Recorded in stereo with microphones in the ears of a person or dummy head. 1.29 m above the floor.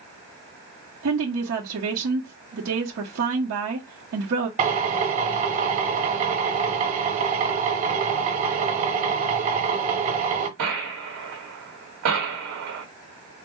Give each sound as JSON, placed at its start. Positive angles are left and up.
{"t": 1.0, "sound": "a woman speaking", "side_deg": -60, "distance_m": 1.0}
{"t": 4.6, "sound": "a drill", "side_deg": -35, "distance_m": 1.1}
{"t": 10.6, "sound": "a gunshot", "side_deg": -70, "distance_m": 1.4}